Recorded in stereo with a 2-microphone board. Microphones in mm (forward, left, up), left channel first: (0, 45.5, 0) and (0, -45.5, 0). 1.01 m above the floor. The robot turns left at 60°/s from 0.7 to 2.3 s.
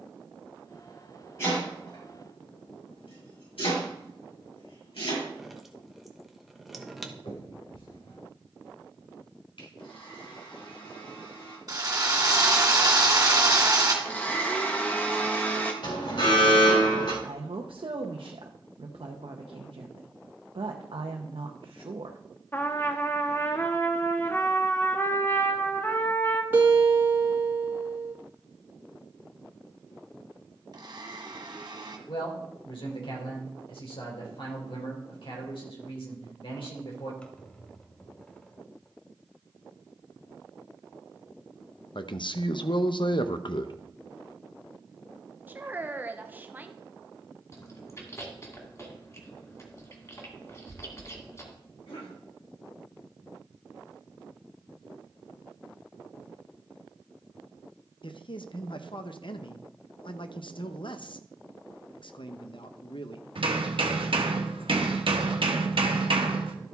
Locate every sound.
1.4 s chopping: 30° left (ahead or behind), 5 m; by 5.2 s 85° left, 5 m
5.4 s dripping: centre (ahead or behind), 0.9 m
7.2 s a finger snap: 70° left (ahead or behind), 4.5 m
9.8 s a blender: 65° left (ahead or behind), 2.5 m
11.7 s a drill: 45° right (ahead or behind), 2.5 m
14.1 s a blender: 20° left (ahead or behind), 1.2 m
15.8 s an alarm: 65° left (ahead or behind), 3.5 m
17.2 s a woman speaking: 75° right (ahead or behind), 0.8 m
22.5 s a trumpet: 25° left (ahead or behind), 0.8 m
26.5 s a guitar: 20° right (ahead or behind), 1.7 m
30.7 s a blender: 50° right (ahead or behind), 1.3 m
32.1 s a man speaking: 75° left (ahead or behind), 3 m
37.2 s a squeak: 10° left (ahead or behind), 0.8 m
42.0 s a man speaking: 60° left (ahead or behind), 0.6 m
45.5 s a woman speaking: 20° right (ahead or behind), 0.7 m
47.5 s chewing: 35° left (ahead or behind), 2.0 m
51.9 s a cough: 75° left (ahead or behind), 2.5 m
58.0 s a man speaking: 65° left (ahead or behind), 0.6 m
63.4 s hammering: 75° right (ahead or behind), 1.1 m